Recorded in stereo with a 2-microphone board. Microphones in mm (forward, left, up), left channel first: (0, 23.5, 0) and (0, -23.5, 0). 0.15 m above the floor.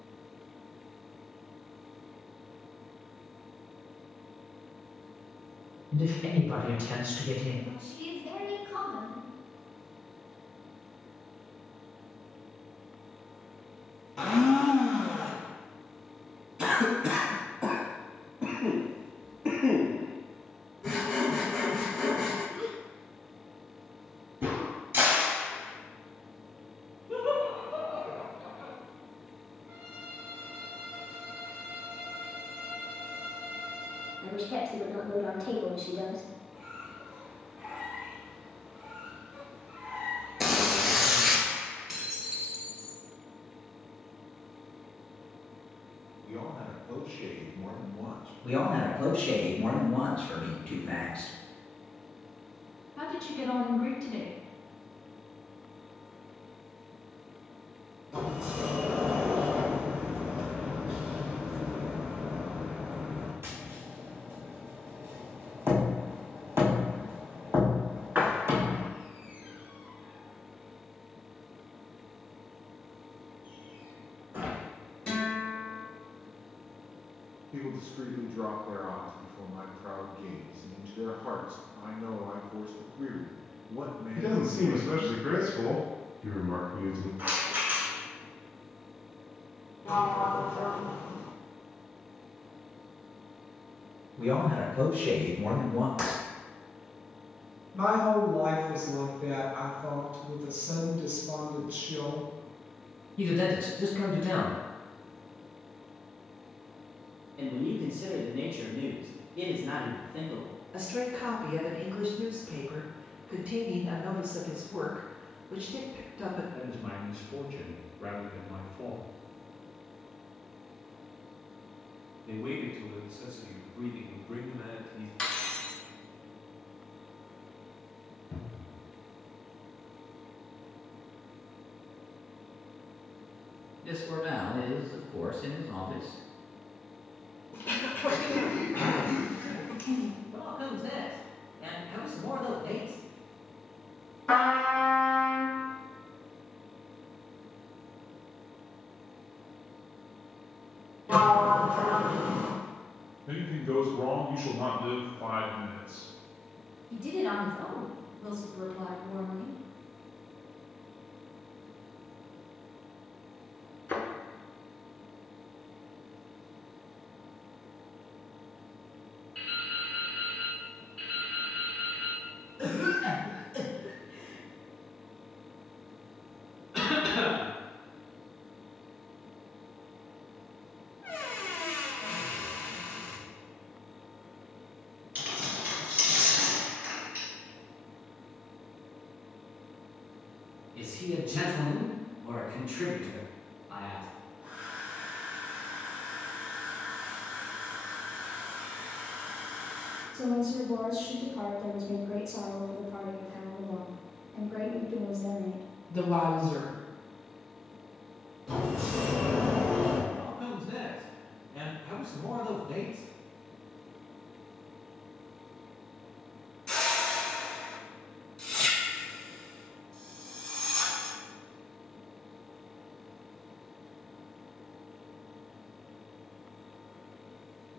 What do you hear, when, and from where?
5.9 s a woman speaking: 40° right (ahead or behind), 2.0 m
7.7 s a woman speaking: 25° right (ahead or behind), 1.4 m
14.2 s a blender: 5° left (ahead or behind), 0.7 m
16.6 s a cough: 25° right (ahead or behind), 1.2 m
20.8 s sawing: centre (ahead or behind), 1.3 m
22.5 s a gasp: 10° right (ahead or behind), 0.6 m
24.4 s a crack: 50° right (ahead or behind), 1.4 m
27.1 s laughter: 15° right (ahead or behind), 1.4 m
29.7 s a violin: 55° right (ahead or behind), 1.0 m
34.2 s a woman speaking: centre (ahead or behind), 1.2 m
36.5 s a squeak: 30° right (ahead or behind), 1.6 m
40.4 s a zipper: 5° right (ahead or behind), 0.6 m
41.9 s dishes clattering: 5° right (ahead or behind), 0.8 m
46.2 s a man speaking: 10° left (ahead or behind), 1.0 m
48.4 s a man speaking: 25° left (ahead or behind), 1.3 m
53.0 s a woman speaking: 10° left (ahead or behind), 1.5 m
58.1 s a sliding door: 15° right (ahead or behind), 1.0 m
63.4 s tapping: 70° right (ahead or behind), 1.4 m
68.2 s a door slam: 45° right (ahead or behind), 1.1 m
75.1 s a guitar: 15° left (ahead or behind), 1.7 m
77.5 s a man speaking: 30° right (ahead or behind), 1.1 m
84.2 s a man speaking: 25° right (ahead or behind), 1.8 m
87.2 s a rattle: 45° right (ahead or behind), 0.7 m
89.8 s a sliding door: 65° left (ahead or behind), 0.7 m
94.2 s a man speaking: 45° right (ahead or behind), 1.8 m
96.0 s writing: 10° right (ahead or behind), 1.8 m
97.7 s a woman speaking: 45° right (ahead or behind), 1.5 m
103.2 s a man speaking: 25° left (ahead or behind), 2.0 m
107.4 s a man speaking: 25° right (ahead or behind), 1.5 m
110.7 s a woman speaking: 30° right (ahead or behind), 1.3 m
116.5 s a man speaking: 5° left (ahead or behind), 1.3 m
122.3 s a man speaking: 25° right (ahead or behind), 1.1 m
125.2 s cutlery clinking: 15° left (ahead or behind), 1.0 m
128.3 s a cupboard door: 65° left (ahead or behind), 0.8 m
133.8 s a man speaking: 10° left (ahead or behind), 1.9 m
137.5 s throat clearing: 55° left (ahead or behind), 0.8 m
140.3 s a man speaking: 35° right (ahead or behind), 1.4 m
144.3 s a trumpet: 20° left (ahead or behind), 1.4 m
151.1 s a sliding door: 35° right (ahead or behind), 0.9 m
153.3 s a man speaking: 30° right (ahead or behind), 1.4 m
156.9 s a woman speaking: 20° right (ahead or behind), 1.1 m
163.9 s a thud: 50° left (ahead or behind), 0.6 m
169.3 s dripping: 10° left (ahead or behind), 1.1 m
172.6 s a cough: 25° left (ahead or behind), 1.8 m
176.7 s a cough: centre (ahead or behind), 1.2 m
181.0 s a squeak: 40° left (ahead or behind), 1.1 m
185.2 s tearing paper: 40° right (ahead or behind), 1.8 m
190.8 s a man speaking: 25° right (ahead or behind), 1.3 m
194.4 s a hair dryer: 35° right (ahead or behind), 1.0 m
200.1 s a woman speaking: 10° right (ahead or behind), 1.2 m
205.9 s a woman speaking: 25° left (ahead or behind), 1.1 m
208.5 s a sliding door: centre (ahead or behind), 1.6 m
210.1 s a man speaking: centre (ahead or behind), 2.0 m
216.7 s a whoosh: 15° left (ahead or behind), 0.5 m